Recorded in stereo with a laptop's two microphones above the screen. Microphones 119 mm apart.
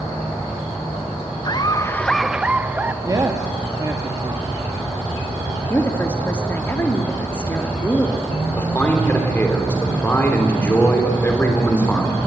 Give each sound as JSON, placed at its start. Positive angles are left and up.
{"t": 1.4, "sound": "laughter", "side_deg": 40, "distance_m": 0.7}
{"t": 3.0, "sound": "a man speaking", "side_deg": -30, "distance_m": 1.4}
{"t": 5.7, "sound": "a woman speaking", "side_deg": 15, "distance_m": 1.7}
{"t": 8.6, "sound": "a man speaking", "side_deg": 15, "distance_m": 3.0}